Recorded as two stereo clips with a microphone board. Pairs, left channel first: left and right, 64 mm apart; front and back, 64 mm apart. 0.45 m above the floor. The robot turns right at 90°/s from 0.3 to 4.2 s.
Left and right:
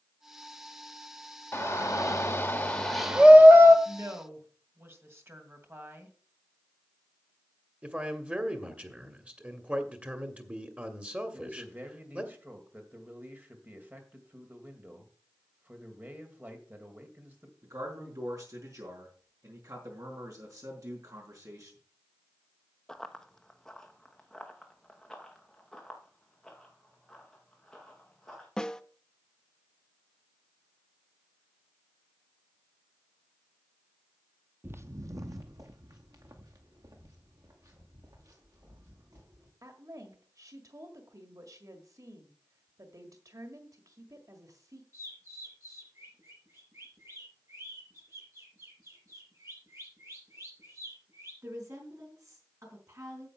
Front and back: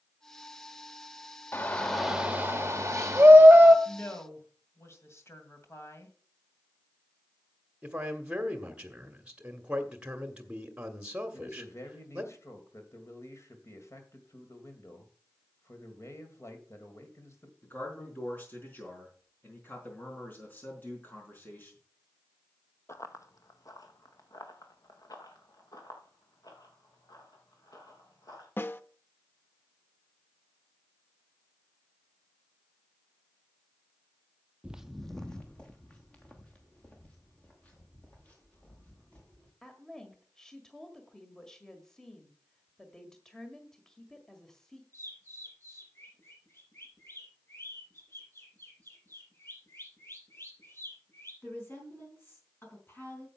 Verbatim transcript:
"No," was the stern reply. If I am very much in earnest and quite determined to be unselfish, it is a very neat let... stroke that the release should be effected through the window, for the ray of light that awakens the... The guardroom door stood ajar, and he caught the murmurs of subdued conversation. At length she told the queen what she had seen, but they determined to keep it as a secret. The resemblance of a pallid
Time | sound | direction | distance
1.5 | a shout | 45° left | 1.5 m
3.9 | a woman speaking | 70° right | 2 m
7.8 | a man speaking | 125° right | 1.3 m
11.3 | a man speaking | 30° right | 2 m
17.6 | a man speaking | 60° right | 5 m
22.9 | running footsteps | 10° left | 0.6 m
28.6 | a snare drum | 20° left | 0.6 m
34.6 | footsteps | 120° right | 0.5 m
39.6 | a woman speaking | 80° right | 1.7 m
44.9 | a bird | 50° right | 6 m
51.4 | a woman speaking | 55° right | 4 m